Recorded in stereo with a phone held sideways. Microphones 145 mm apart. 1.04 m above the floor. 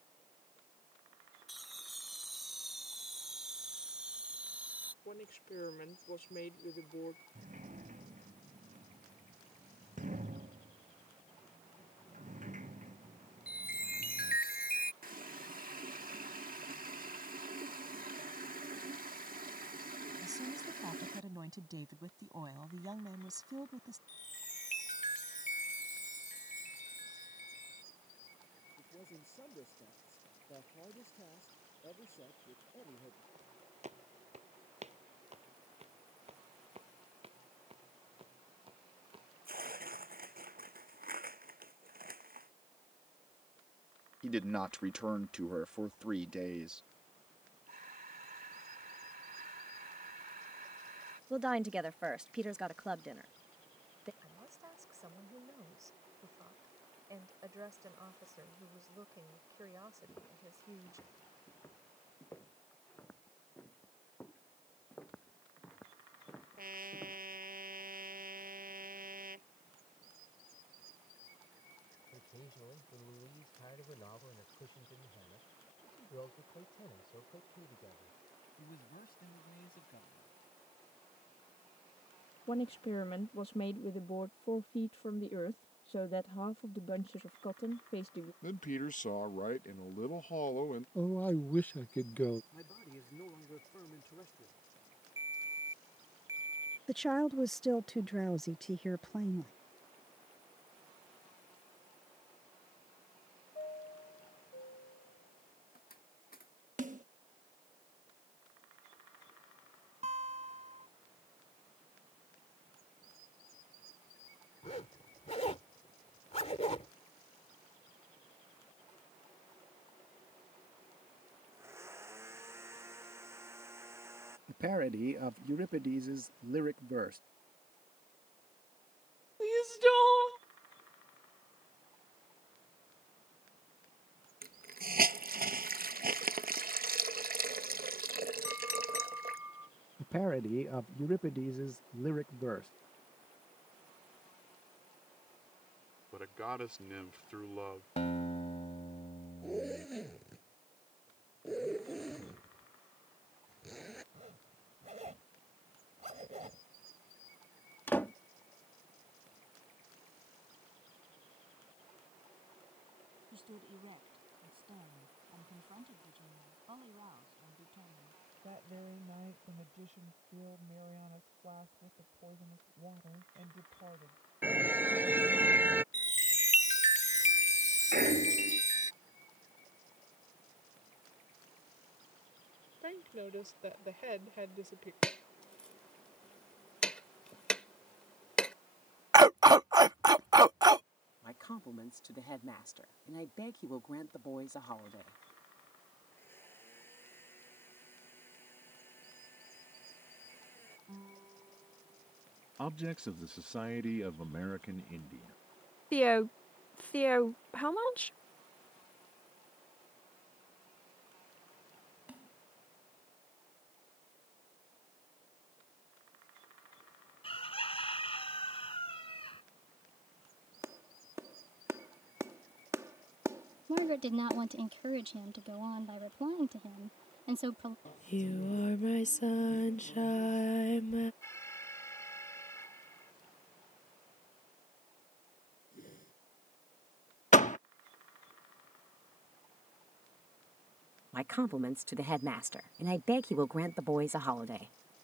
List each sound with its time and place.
1.5 s laughter: centre (ahead or behind); by 5.0 s 10° right (ahead or behind)
5.0 s a woman speaking: 85° left
7.3 s a sliding door: 60° right (ahead or behind)
13.5 s a chime: 85° left
15.0 s a running tap: 75° right (ahead or behind)
20.2 s a woman speaking: 25° right (ahead or behind)
24.1 s a chime: 60° left (ahead or behind)
28.8 s a man speaking: 15° left (ahead or behind)
33.4 s footsteps: 50° right (ahead or behind); by 39.3 s 35° right (ahead or behind)
39.5 s tearing paper: 80° right
44.2 s a man speaking: 5° right (ahead or behind)
47.7 s breathing: 75° right (ahead or behind)
51.3 s a woman speaking: 5° right (ahead or behind)
54.2 s a woman speaking: 25° right (ahead or behind)
60.1 s footsteps: 15° left (ahead or behind); by 67.2 s centre (ahead or behind)
66.6 s a trumpet: 75° right (ahead or behind)
72.1 s a man speaking: 30° left (ahead or behind)
78.6 s a man speaking: 85° left
82.5 s a woman speaking: 40° left (ahead or behind)
88.4 s a man speaking: 60° left (ahead or behind)
91.0 s a man speaking: 10° left (ahead or behind)
92.5 s a man speaking: 20° left (ahead or behind)
95.2 s a ringtone: 25° right (ahead or behind)
96.9 s a woman speaking: centre (ahead or behind)
103.5 s a chime: 85° left
106.8 s a snare drum: 60° right (ahead or behind)
110.0 s a guitar: 50° right (ahead or behind)
114.6 s a zipper: 45° left (ahead or behind)
121.5 s a blender: 20° right (ahead or behind)
124.5 s a man speaking: 80° right
129.4 s crying: centre (ahead or behind)
134.4 s a hiss: 80° right
138.4 s a clink: 15° right (ahead or behind)
140.0 s a man speaking: 5° left (ahead or behind)
146.1 s a man speaking: 5° right (ahead or behind)
148.0 s a guitar: 50° left (ahead or behind)
149.4 s a zipper: centre (ahead or behind)
154.1 s a zipper: 50° right (ahead or behind)
157.9 s a door slam: 15° left (ahead or behind)
163.3 s a woman speaking: 35° right (ahead or behind)
168.4 s a woman speaking: 55° right (ahead or behind)
174.4 s a car horn: 10° right (ahead or behind)
175.9 s a chime: 55° left (ahead or behind)
177.9 s a clunk: 85° right
182.8 s a woman speaking: 60° right (ahead or behind)
185.0 s chopping: 5° left (ahead or behind)
189.1 s a dog barking: 25° right (ahead or behind)
191.2 s a woman speaking: 25° left (ahead or behind)
196.1 s a blender: 15° left (ahead or behind)
200.9 s a guitar: 25° right (ahead or behind)
202.6 s a man speaking: 5° right (ahead or behind)
205.9 s a woman speaking: 10° left (ahead or behind)
212.1 s a snare drum: 10° right (ahead or behind)
217.2 s a bird: 40° left (ahead or behind)
220.6 s a clap: 20° right (ahead or behind)
223.7 s a woman speaking: 40° right (ahead or behind)
227.8 s singing: 55° left (ahead or behind)
231.2 s an alarm: 20° left (ahead or behind)
235.7 s a whoosh: 70° left (ahead or behind)
237.3 s a door slam: 55° left (ahead or behind)
241.1 s a woman speaking: 15° right (ahead or behind)